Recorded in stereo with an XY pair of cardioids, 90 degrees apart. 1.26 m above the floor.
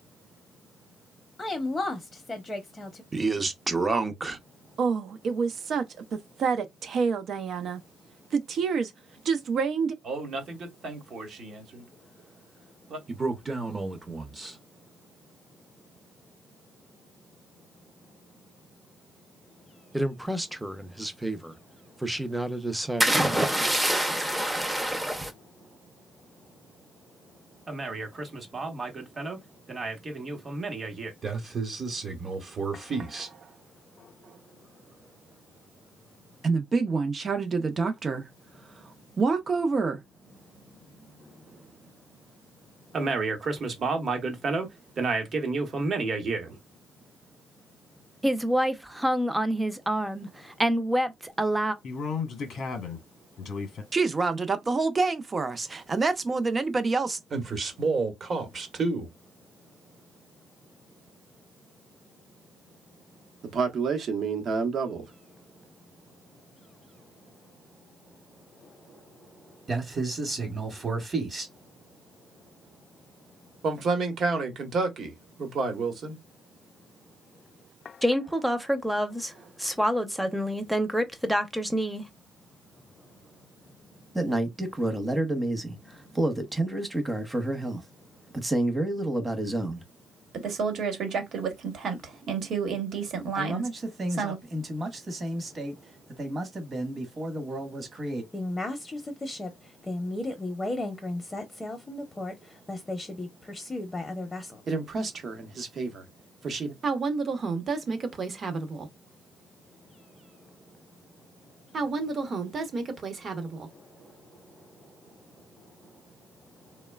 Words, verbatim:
I am lost, said Drakestail to... He is drunk. Oh, it was such a pathetic tale, Diana. The tears just rained... Oh, nothing to thank for, she answered. But... He broke down all at once. It impressed her in his favor, for she nodded aside. A merrier Christmas, Bob, my good fellow, than I have given you for many a year. Death is the signal for feast. And the big one shouted to the doctor, "Walk over!" A merrier Christmas, Bob, my good fellow, than I have given you for many a year. His wife hung on his arm and wept aloud. He roamed the cabin until he finished. She's rounded up the whole gang for us, and that's more than anybody else. And for small cops, too. The population, meantime, doubled. Death is the signal for a feast. From Fleming County, Kentucky, replied Wilson. Jane pulled off her gloves, swallowed suddenly, then gripped the doctor's knee. That night, Dick wrote a letter to Maisie, full of the tenderest regard for her health, but saying very little about his own. But the soldier is rejected with contempt in two indecent lines. And rummage the things Some... up into much the same state that they must have been before the world was created. Being masters of the ship, they immediately weighed anchor and set sail from the port, lest they should be pursued by other vessels. It impressed her in his favor, for she... How one little home does make a place habitable. How one little home does make a place habitable.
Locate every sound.
1.4 s a woman speaking: 25° left, 0.7 m
3.1 s a man speaking: 30° right, 0.6 m
4.8 s a woman speaking: 65° right, 0.5 m
10.0 s a man speaking: 65° right, 1.1 m
13.1 s a man speaking: 30° right, 0.7 m
19.9 s a man speaking: 5° right, 0.5 m
23.0 s a splash: 5° right, 0.6 m
27.7 s a man speaking: 35° right, 1.1 m
31.2 s a man speaking: 40° right, 1.1 m
36.4 s a woman speaking: 40° right, 0.5 m
42.9 s a man speaking: 50° right, 0.9 m
48.2 s a woman speaking: 10° right, 0.5 m
51.8 s a man speaking: 60° left, 0.9 m
53.9 s a woman speaking: 30° right, 0.6 m
57.3 s a man speaking: 50° right, 1.1 m
63.4 s a man speaking: 65° right, 0.9 m
69.7 s a man speaking: 35° right, 1.1 m
73.6 s a man speaking: 60° right, 1.0 m
78.0 s a woman speaking: 5° right, 0.7 m
84.2 s a man speaking: 15° right, 0.8 m
90.3 s a woman speaking: 65° right, 1.1 m
93.3 s a man speaking: 40° right, 1.3 m
98.3 s a woman speaking: 25° left, 0.7 m
104.7 s a man speaking: 50° right, 0.8 m
106.8 s a woman speaking: 45° right, 0.8 m
111.7 s a woman speaking: 50° right, 0.9 m